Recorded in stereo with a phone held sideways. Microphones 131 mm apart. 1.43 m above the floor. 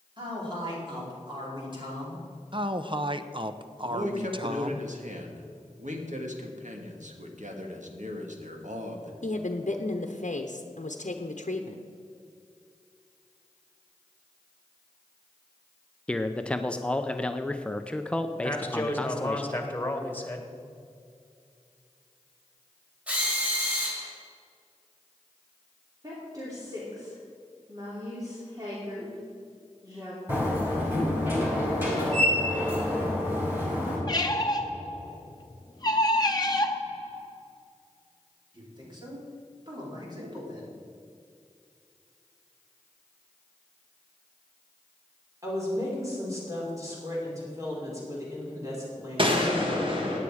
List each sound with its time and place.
0.2 s a man speaking: 40° right (ahead or behind), 4.5 m
2.5 s a man speaking: 40° right (ahead or behind), 0.7 m
3.8 s a man speaking: 70° right (ahead or behind), 1.9 m
9.2 s a woman speaking: 70° left (ahead or behind), 0.9 m
16.1 s a man speaking: 10° left (ahead or behind), 0.5 m
18.4 s a man speaking: 15° left (ahead or behind), 1.9 m
23.1 s a drill: 10° right (ahead or behind), 5.5 m
26.0 s a woman speaking: 30° right (ahead or behind), 3 m
30.3 s a door slam: 15° right (ahead or behind), 6 m
34.1 s a squeak: 30° left (ahead or behind), 1.0 m
38.5 s a man speaking: 35° right (ahead or behind), 3.5 m
45.4 s a woman speaking: 25° right (ahead or behind), 5 m
49.2 s a gunshot: 45° right (ahead or behind), 2 m